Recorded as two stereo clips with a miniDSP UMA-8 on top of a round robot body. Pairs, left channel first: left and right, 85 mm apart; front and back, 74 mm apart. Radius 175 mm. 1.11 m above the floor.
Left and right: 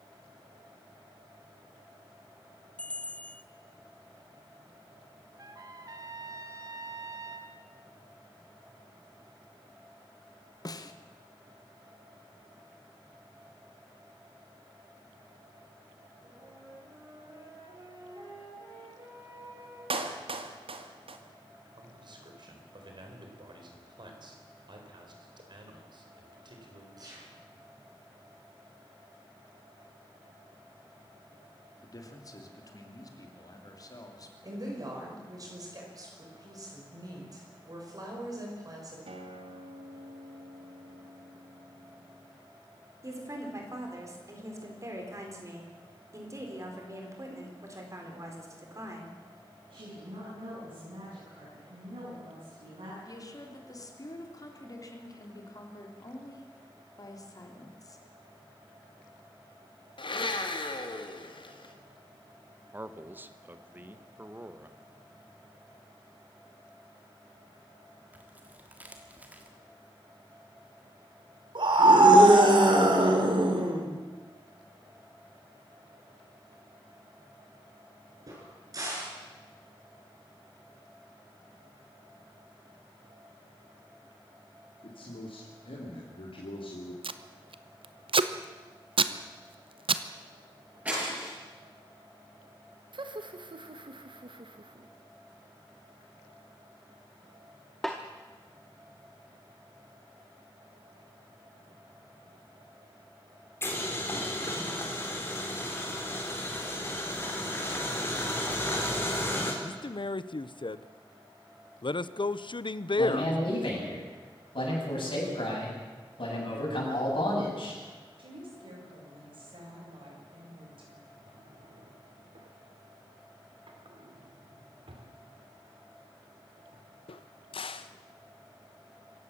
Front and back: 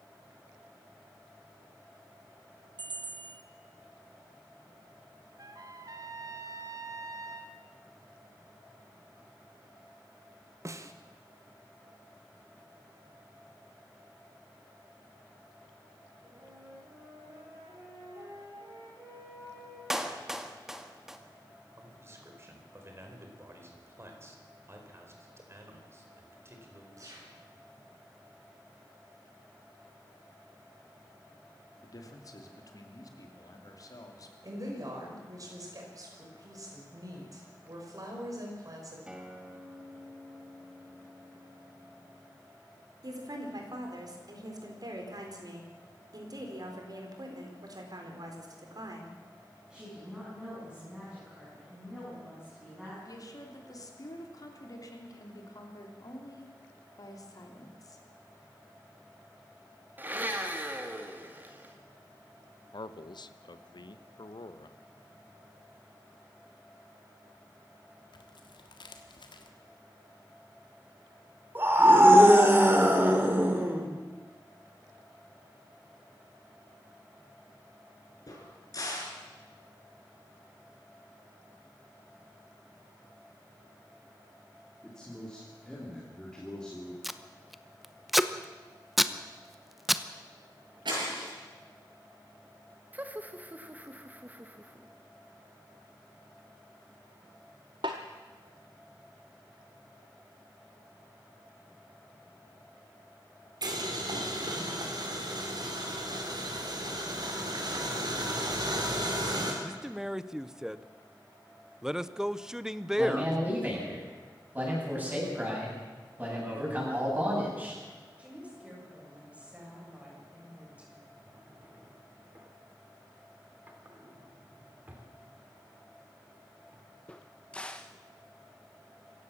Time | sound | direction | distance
2.8 | a bell | 165° left | 0.8 m
5.4 | a trumpet | 140° right | 1.6 m
10.7 | a snare drum | 130° left | 1.3 m
16.2 | a flute | 140° right | 7 m
19.9 | a clap | 95° right | 1.4 m
21.8 | a man speaking | 125° right | 4 m
27.0 | a gunshot | 135° right | 7.5 m
31.8 | a man speaking | 40° left | 2.5 m
34.4 | a woman speaking | 135° right | 5 m
39.1 | a guitar | 100° right | 2 m
43.0 | a woman speaking | 145° right | 4.5 m
49.7 | a woman speaking | 100° right | 9.5 m
53.0 | a woman speaking | 40° left | 3 m
60.0 | a blender | 115° left | 2.0 m
62.7 | a man speaking | 20° right | 1.0 m
68.1 | tearing paper | 15° right | 1.7 m
71.5 | a scream | 120° right | 4 m
78.3 | a crack | 40° right | 6 m
84.8 | a man speaking | 80° left | 3 m
87.0 | tape being pulled | 90° right | 1.0 m
90.8 | breaking glass | 160° right | 9 m
92.9 | laughter | 110° right | 2.0 m
97.8 | a snare drum | 175° left | 0.6 m
103.6 | boiling | 150° left | 4 m
109.6 | a man speaking | 100° left | 0.9 m
113.0 | a man speaking | 110° left | 9 m
118.2 | a woman speaking | 105° right | 8 m
121.3 | a drawer | 115° right | 2.5 m
127.1 | a crack | 80° left | 0.5 m